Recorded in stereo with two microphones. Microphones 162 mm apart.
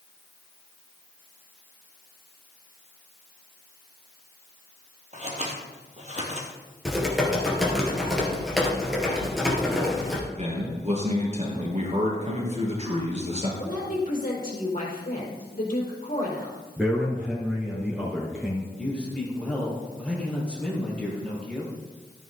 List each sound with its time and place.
5.1 s scissors: 45° right (ahead or behind), 2 m
6.8 s typing on a keyboard: centre (ahead or behind), 3.5 m
10.3 s a man speaking: 40° right (ahead or behind), 3.5 m
13.6 s a woman speaking: 50° left (ahead or behind), 4 m
16.8 s a man speaking: centre (ahead or behind), 2.5 m
18.8 s a man speaking: 5° left (ahead or behind), 4.5 m